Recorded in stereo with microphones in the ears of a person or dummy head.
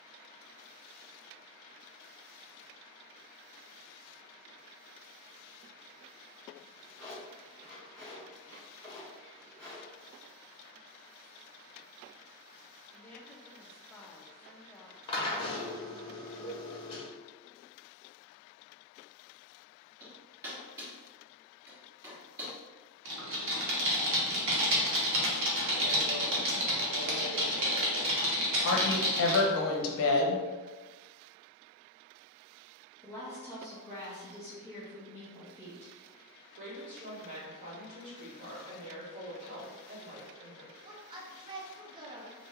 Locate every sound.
6.6 s a drawer: 15° left (ahead or behind), 1.5 m
12.9 s a woman speaking: 5° left (ahead or behind), 0.5 m
15.1 s a drill: 25° left (ahead or behind), 0.8 m
16.4 s dishes clattering: 15° left (ahead or behind), 0.9 m
20.0 s hammering: 20° right (ahead or behind), 1.5 m
23.1 s typing on a keyboard: 60° right (ahead or behind), 0.6 m
28.6 s a woman speaking: 70° left (ahead or behind), 0.7 m
33.0 s a woman speaking: 10° left (ahead or behind), 1.4 m
36.6 s a woman speaking: 40° right (ahead or behind), 1.5 m
40.8 s a woman speaking: 30° right (ahead or behind), 0.7 m